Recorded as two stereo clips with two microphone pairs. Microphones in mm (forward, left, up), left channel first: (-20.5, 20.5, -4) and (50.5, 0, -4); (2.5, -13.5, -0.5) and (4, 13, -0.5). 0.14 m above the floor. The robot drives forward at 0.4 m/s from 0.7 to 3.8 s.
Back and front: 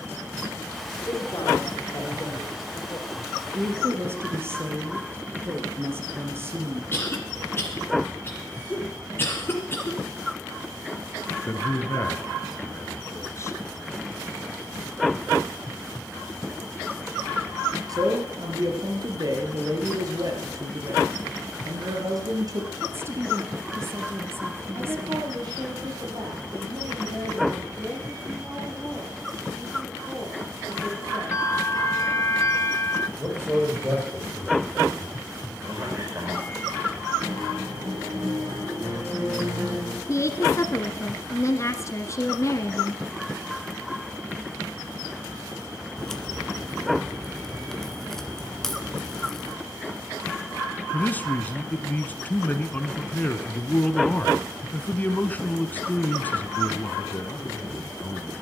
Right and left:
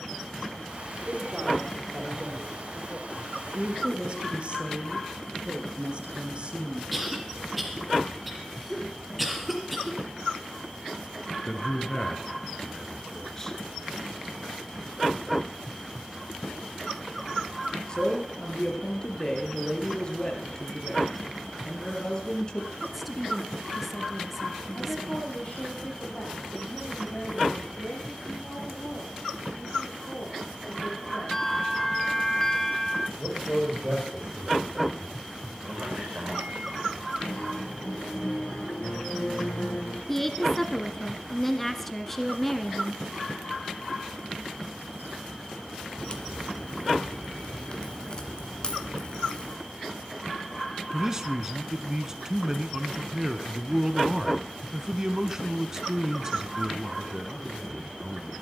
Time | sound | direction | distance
1.0 | a woman speaking | 120° left | 4.5 m
3.4 | a woman speaking | 35° left | 3 m
6.9 | a cough | straight behind | 1.8 m
11.4 | a man speaking | 160° right | 1.7 m
17.9 | a man speaking | 40° right | 3.5 m
22.8 | a woman speaking | 5° right | 1.2 m
24.8 | a woman speaking | 45° right | 6.5 m
27.8 | a woman speaking | 110° right | 4 m
31.3 | a bell | 165° right | 0.6 m
33.2 | a man speaking | 45° left | 5 m
35.6 | a man speaking | 50° left | 5 m
37.3 | a guitar | 65° right | 6 m
40.1 | a woman speaking | 170° right | 1.4 m
46.0 | a crack | 115° right | 2 m
50.9 | a man speaking | 135° left | 1.1 m
57.0 | a man speaking | 160° left | 2.5 m